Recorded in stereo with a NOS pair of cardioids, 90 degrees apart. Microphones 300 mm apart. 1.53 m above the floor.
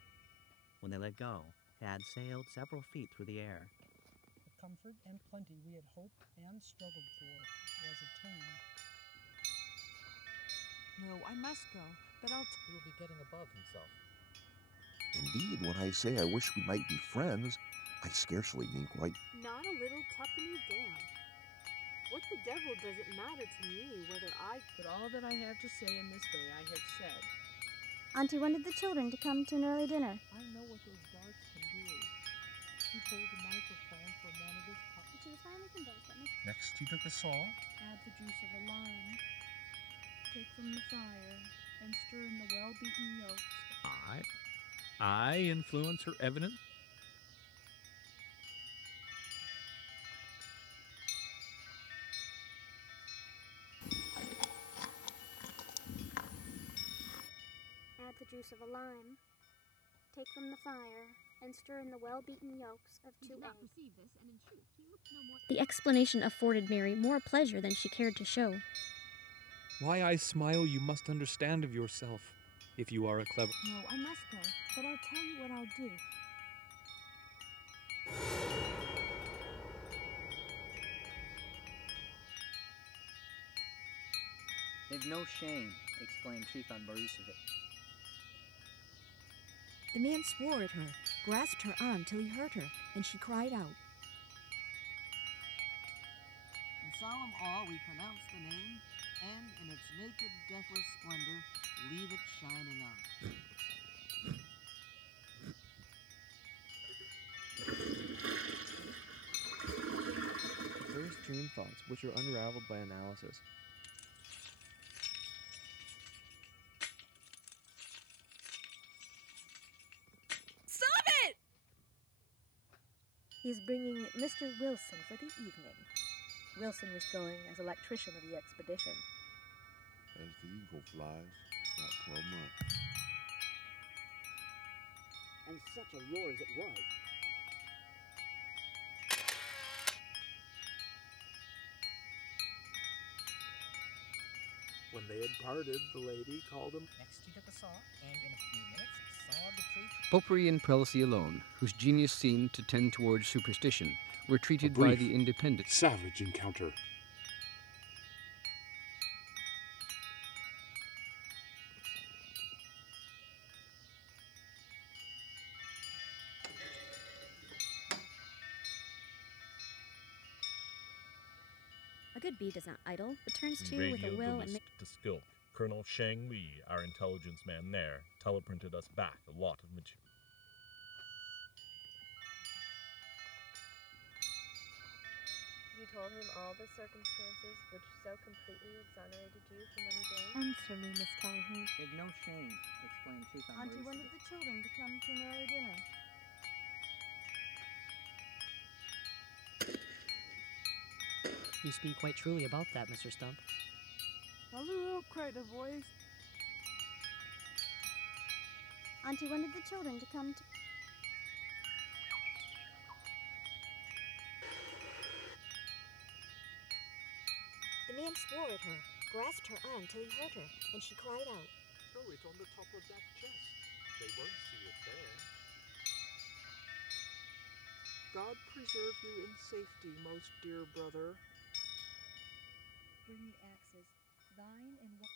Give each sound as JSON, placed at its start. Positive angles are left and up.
{"t": 0.8, "sound": "a man speaking", "azimuth_deg": 50}
{"t": 4.5, "sound": "a woman speaking", "azimuth_deg": -20}
{"t": 11.0, "sound": "a woman speaking", "azimuth_deg": 65}
{"t": 12.7, "sound": "a man speaking", "azimuth_deg": 15}
{"t": 15.1, "sound": "a man speaking", "azimuth_deg": -10}
{"t": 19.3, "sound": "a woman speaking", "azimuth_deg": 5}
{"t": 24.8, "sound": "a woman speaking", "azimuth_deg": 45}
{"t": 28.1, "sound": "a woman speaking", "azimuth_deg": -10}
{"t": 30.3, "sound": "a woman speaking", "azimuth_deg": 15}
{"t": 35.1, "sound": "a woman speaking", "azimuth_deg": -15}
{"t": 36.4, "sound": "a man speaking", "azimuth_deg": -40}
{"t": 37.8, "sound": "a woman speaking", "azimuth_deg": -30}
{"t": 43.8, "sound": "a man speaking", "azimuth_deg": 40}
{"t": 53.8, "sound": "chewing", "azimuth_deg": 55}
{"t": 58.0, "sound": "a woman speaking", "azimuth_deg": 10}
{"t": 63.2, "sound": "a woman speaking", "azimuth_deg": -50}
{"t": 65.5, "sound": "a woman speaking", "azimuth_deg": 35}
{"t": 69.8, "sound": "a man speaking", "azimuth_deg": -30}
{"t": 73.6, "sound": "a woman speaking", "azimuth_deg": 15}
{"t": 78.1, "sound": "a whoosh", "azimuth_deg": 0}
{"t": 84.9, "sound": "a man speaking", "azimuth_deg": 5}
{"t": 89.9, "sound": "a woman speaking", "azimuth_deg": -40}
{"t": 96.8, "sound": "a man speaking", "azimuth_deg": 15}
{"t": 103.2, "sound": "a whoosh", "azimuth_deg": -60}
{"t": 105.6, "sound": "a toilet flushing", "azimuth_deg": -50}
{"t": 110.8, "sound": "a man speaking", "azimuth_deg": -30}
{"t": 113.8, "sound": "keys jangling", "azimuth_deg": 50}
{"t": 120.7, "sound": "a shout", "azimuth_deg": -30}
{"t": 123.4, "sound": "a woman speaking", "azimuth_deg": -10}
{"t": 130.2, "sound": "a man speaking", "azimuth_deg": -30}
{"t": 132.6, "sound": "a thud", "azimuth_deg": -40}
{"t": 135.5, "sound": "a man speaking", "azimuth_deg": -25}
{"t": 139.1, "sound": "a camera shutter", "azimuth_deg": 0}
{"t": 144.9, "sound": "a man speaking", "azimuth_deg": 10}
{"t": 147.0, "sound": "a man speaking", "azimuth_deg": 65}
{"t": 150.1, "sound": "a man speaking", "azimuth_deg": -60}
{"t": 154.6, "sound": "a man speaking", "azimuth_deg": 25}
{"t": 166.4, "sound": "a clunk", "azimuth_deg": -40}
{"t": 172.2, "sound": "a woman speaking", "azimuth_deg": 35}
{"t": 173.6, "sound": "a man speaking", "azimuth_deg": 40}
{"t": 180.1, "sound": "a violin", "azimuth_deg": -45}
{"t": 185.7, "sound": "a woman speaking", "azimuth_deg": 5}
{"t": 190.3, "sound": "a woman speaking", "azimuth_deg": -15}
{"t": 191.8, "sound": "a man speaking", "azimuth_deg": -65}
{"t": 193.6, "sound": "a woman speaking", "azimuth_deg": 10}
{"t": 199.6, "sound": "an explosion", "azimuth_deg": -30}
{"t": 201.6, "sound": "a man speaking", "azimuth_deg": -60}
{"t": 204.5, "sound": "a woman speaking", "azimuth_deg": 5}
{"t": 209.0, "sound": "a woman speaking", "azimuth_deg": 10}
{"t": 210.5, "sound": "a bird", "azimuth_deg": 0}
{"t": 214.4, "sound": "a drawer", "azimuth_deg": 45}
{"t": 217.9, "sound": "a woman speaking", "azimuth_deg": 20}
{"t": 221.9, "sound": "a man speaking", "azimuth_deg": 60}
{"t": 228.1, "sound": "a woman speaking", "azimuth_deg": -55}
{"t": 233.1, "sound": "a woman speaking", "azimuth_deg": -30}